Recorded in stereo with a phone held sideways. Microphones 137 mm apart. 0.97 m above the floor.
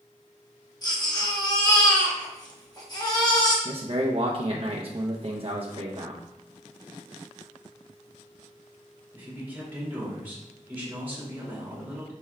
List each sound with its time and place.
0.8 s a baby crying: 30° left (ahead or behind), 1.3 m
3.6 s a man speaking: 45° right (ahead or behind), 0.7 m
9.1 s a man speaking: 15° right (ahead or behind), 2.5 m